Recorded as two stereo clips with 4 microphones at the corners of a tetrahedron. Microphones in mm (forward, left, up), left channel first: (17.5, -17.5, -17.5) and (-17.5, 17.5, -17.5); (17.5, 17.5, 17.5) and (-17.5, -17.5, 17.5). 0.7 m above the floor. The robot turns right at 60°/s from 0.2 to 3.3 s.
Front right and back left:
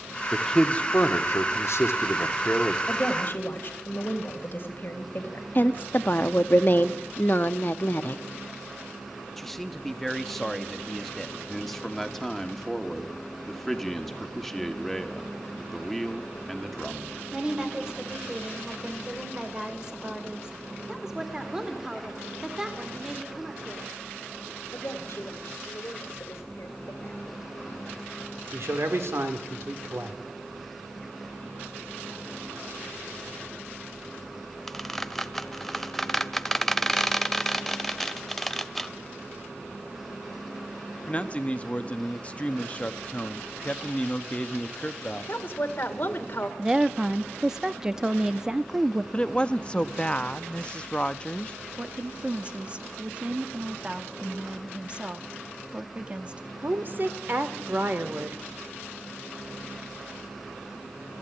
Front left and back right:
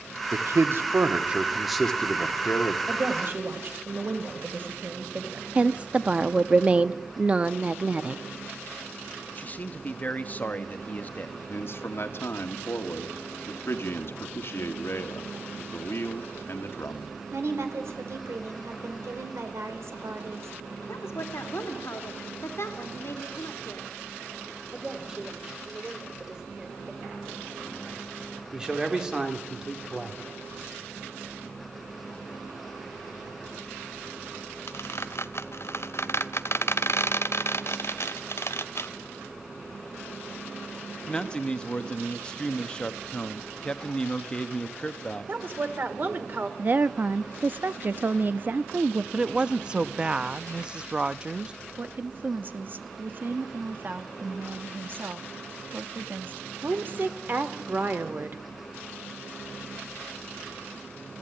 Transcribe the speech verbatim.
The kids' furniture consisted of a pair of Again she watched from the window the disappearing figure. Hence the bar would remain non-magnetic. She seemed to be very sorry that he is dead. Hence from that time forward, the Phrygians propitiate Rhea with the wheel and the drum. Many methods for procreating have been given by various authorities. That was what that woman called it, but that one made me come up here. Again she watched from the window the disappearing figure. He showed every sign of complete collapse. Pronouncing these words in an extremely sharp tone, Captain Nemo gave me a curt bow. That was what that woman called. Thereupon, the Spectre told me exactly what... But it wasn't so bad, Missus Rogers. What influences within and without the man himself worked against him. Homesick at Briarwood.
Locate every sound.
0.3 s a man speaking: 130° right, 1.3 m; by 2.8 s 20° left, 1.3 m
2.9 s a woman speaking: 120° right, 3 m; by 5.5 s 95° right, 3 m
5.5 s a woman speaking: 75° right, 0.8 m
9.4 s a man speaking: 35° left, 1.1 m
11.5 s a man speaking: 40° left, 1.7 m
17.3 s a woman speaking: 155° right, 3 m
20.9 s a woman speaking: 55° left, 2.5 m
24.7 s a woman speaking: 70° right, 2.5 m
28.5 s a man speaking: 150° left, 2.5 m
34.7 s a squeak: 40° left, 0.7 m
41.1 s a man speaking: 10° right, 0.8 m
45.3 s a woman speaking: 90° right, 2.5 m
46.6 s a woman speaking: 155° right, 0.6 m
49.1 s a woman speaking: 85° right, 0.5 m
51.8 s a woman speaking: 170° right, 1.2 m
56.6 s a woman speaking: straight behind, 1.6 m